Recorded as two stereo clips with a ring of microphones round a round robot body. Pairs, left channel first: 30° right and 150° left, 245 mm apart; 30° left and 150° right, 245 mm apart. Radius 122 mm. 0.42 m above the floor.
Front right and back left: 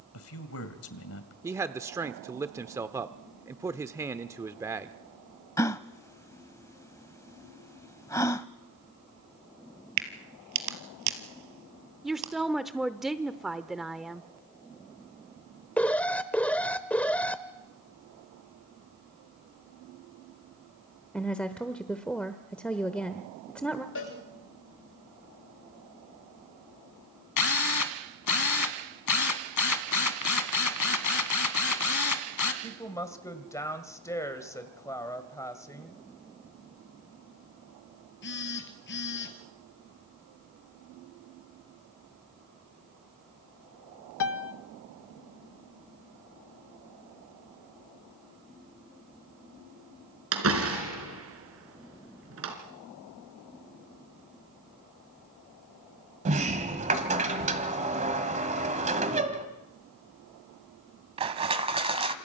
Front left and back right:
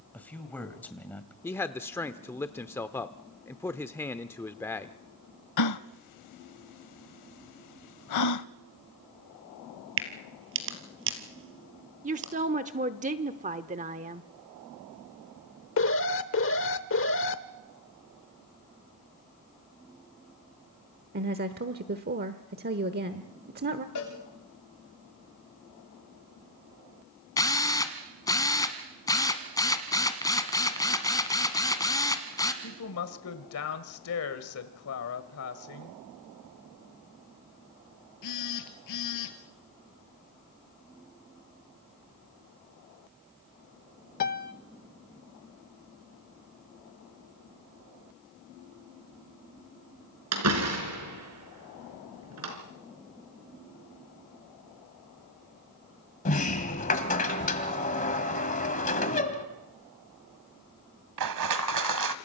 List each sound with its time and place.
0.1 s a man speaking: 55° right, 2.5 m
1.4 s a man speaking: 95° left, 0.8 m
5.6 s a gasp: 50° left, 0.6 m
10.0 s a crack: 170° left, 2 m
12.0 s a woman speaking: 120° right, 0.8 m
15.8 s an alarm: 55° left, 0.9 m
21.1 s a woman speaking: 115° right, 1.0 m
23.9 s a cowbell: 10° left, 9.5 m
27.4 s a drill: 45° right, 1.7 m
32.6 s a woman speaking: 45° left, 1.8 m
38.2 s a phone buzzing: 15° left, 3 m
44.2 s a piano: 15° right, 0.7 m
50.3 s a door slam: 175° right, 5 m
56.2 s a sliding door: 90° left, 1.8 m
61.2 s crushing: 140° right, 1.2 m